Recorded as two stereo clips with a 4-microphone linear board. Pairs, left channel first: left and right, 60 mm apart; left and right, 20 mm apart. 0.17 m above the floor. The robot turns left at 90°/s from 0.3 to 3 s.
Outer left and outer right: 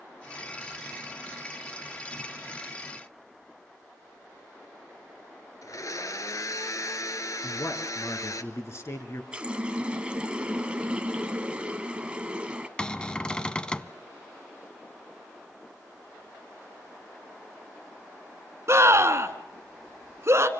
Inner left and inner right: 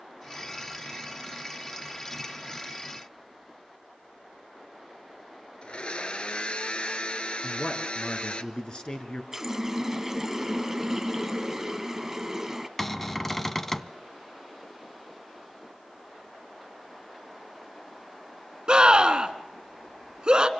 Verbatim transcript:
What, Margaret, will be the state of your...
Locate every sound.
5.6 s a blender: 65° left (ahead or behind), 1.2 m
7.4 s a man speaking: 50° left (ahead or behind), 3 m
9.3 s a running tap: 20° right (ahead or behind), 0.8 m
12.8 s a cupboard door: 15° left (ahead or behind), 0.7 m
18.7 s a scream: 50° right (ahead or behind), 2.0 m